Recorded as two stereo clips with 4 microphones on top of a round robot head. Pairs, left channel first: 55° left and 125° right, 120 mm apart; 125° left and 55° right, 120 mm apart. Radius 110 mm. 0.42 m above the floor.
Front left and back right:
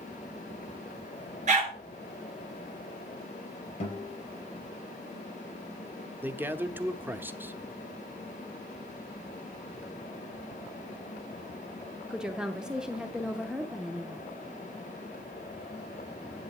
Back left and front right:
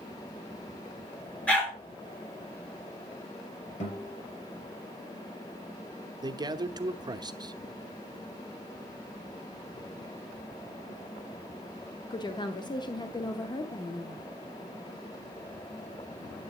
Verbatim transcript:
They gathered to a crisis. Could your conversation have been overheard by anyone?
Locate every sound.
1.5 s a dog barking: 155° right, 3 m
3.8 s a guitar: 95° left, 4 m
6.2 s a man speaking: 65° right, 0.9 m
12.1 s a woman speaking: 155° left, 1.0 m